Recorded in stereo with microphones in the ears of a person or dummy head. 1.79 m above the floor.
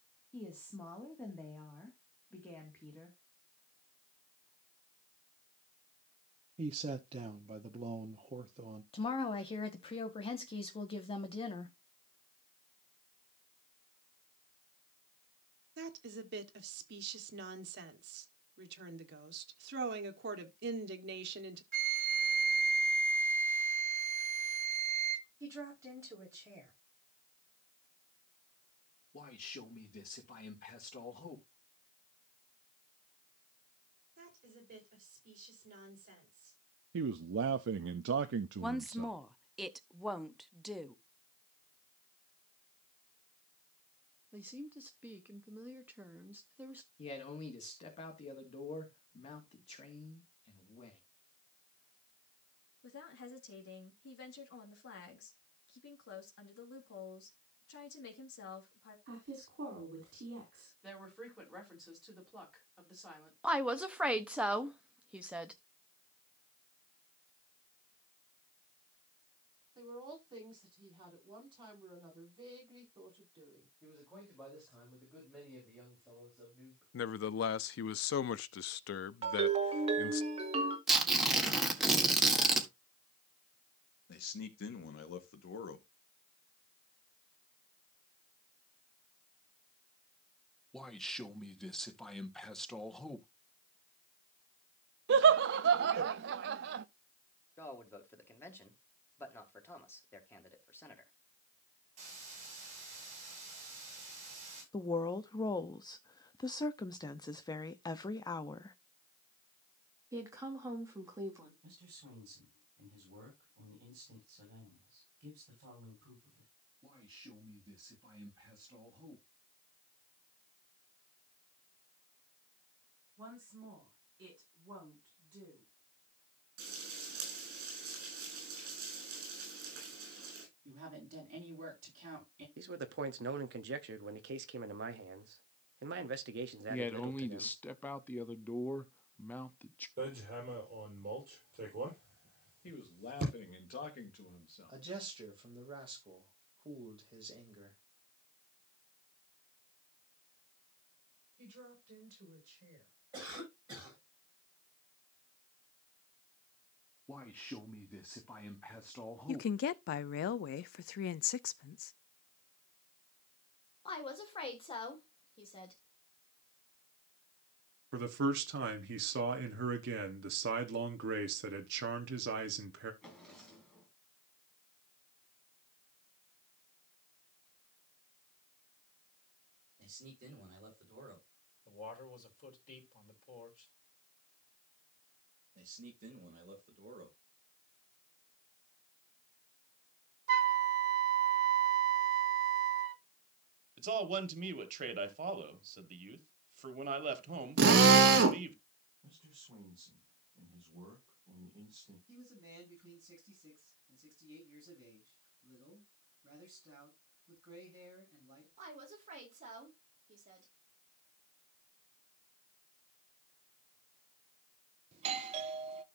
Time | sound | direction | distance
0.3 | a woman speaking | 5° left (ahead or behind) | 2 m
6.6 | a man speaking | 30° right (ahead or behind) | 1.0 m
8.9 | a woman speaking | 30° left (ahead or behind) | 1.5 m
15.8 | a woman speaking | 65° right (ahead or behind) | 1.6 m
21.7 | a flute | 50° right (ahead or behind) | 0.8 m
25.4 | a woman speaking | 20° right (ahead or behind) | 6 m
29.1 | a man speaking | 55° left (ahead or behind) | 3 m
34.2 | a woman speaking | 50° right (ahead or behind) | 5.5 m
36.9 | a man speaking | 75° right (ahead or behind) | 0.6 m
38.6 | a woman speaking | centre (ahead or behind) | 0.9 m
44.3 | a woman speaking | 15° right (ahead or behind) | 1.1 m
47.0 | a man speaking | 35° left (ahead or behind) | 2.0 m
52.8 | a woman speaking | 75° left (ahead or behind) | 3 m
59.1 | a woman speaking | 70° right (ahead or behind) | 4 m
60.8 | a woman speaking | 5° right (ahead or behind) | 4.5 m
63.4 | a woman speaking | 10° right (ahead or behind) | 1.0 m
69.8 | a woman speaking | 25° right (ahead or behind) | 6 m
73.8 | a man speaking | 5° right (ahead or behind) | 5 m
76.9 | a man speaking | 70° left (ahead or behind) | 0.6 m
79.2 | a ringtone | 35° right (ahead or behind) | 1.6 m
80.9 | tearing paper | centre (ahead or behind) | 1.6 m
84.1 | a man speaking | 60° left (ahead or behind) | 1.5 m
90.7 | a man speaking | 5° left (ahead or behind) | 1.4 m
95.1 | laughter | 70° right (ahead or behind) | 0.7 m
97.6 | a man speaking | 15° left (ahead or behind) | 2.5 m
102.0 | a hiss | 45° right (ahead or behind) | 6 m
104.7 | a woman speaking | 20° left (ahead or behind) | 0.8 m
110.1 | a woman speaking | 20° right (ahead or behind) | 3 m
111.6 | a man speaking | 55° right (ahead or behind) | 6 m
116.8 | a man speaking | 25° right (ahead or behind) | 9.5 m
123.2 | a woman speaking | 25° right (ahead or behind) | 8 m
126.6 | frying | 60° right (ahead or behind) | 6.5 m
130.7 | a woman speaking | 45° right (ahead or behind) | 5.5 m
132.6 | a man speaking | 70° right (ahead or behind) | 1.0 m
136.7 | a man speaking | 15° left (ahead or behind) | 0.8 m
140.0 | hammering | 55° right (ahead or behind) | 9 m
142.6 | a man speaking | 50° left (ahead or behind) | 3 m
144.7 | a man speaking | 30° right (ahead or behind) | 3 m
151.4 | a woman speaking | 50° right (ahead or behind) | 7.5 m
153.1 | a cough | 25° right (ahead or behind) | 9.5 m
157.1 | a man speaking | 5° left (ahead or behind) | 1.3 m
159.3 | a woman speaking | 55° left (ahead or behind) | 0.5 m
163.8 | a woman speaking | 25° left (ahead or behind) | 2 m
167.9 | a man speaking | 70° right (ahead or behind) | 1.3 m
173.0 | a drawer | centre (ahead or behind) | 3.5 m
179.8 | a man speaking | 50° right (ahead or behind) | 5.5 m
181.7 | a man speaking | 50° left (ahead or behind) | 3.5 m
185.6 | a man speaking | 50° right (ahead or behind) | 3 m
190.3 | a flute | 65° right (ahead or behind) | 0.6 m
193.8 | a man speaking | 45° right (ahead or behind) | 1.7 m
197.6 | a drill | 65° right (ahead or behind) | 1.8 m
199.0 | a man speaking | 25° right (ahead or behind) | 6.5 m
202.1 | a man speaking | 25° right (ahead or behind) | 9.5 m
208.6 | a woman speaking | 45° right (ahead or behind) | 4 m
214.9 | a doorbell | 35° right (ahead or behind) | 0.9 m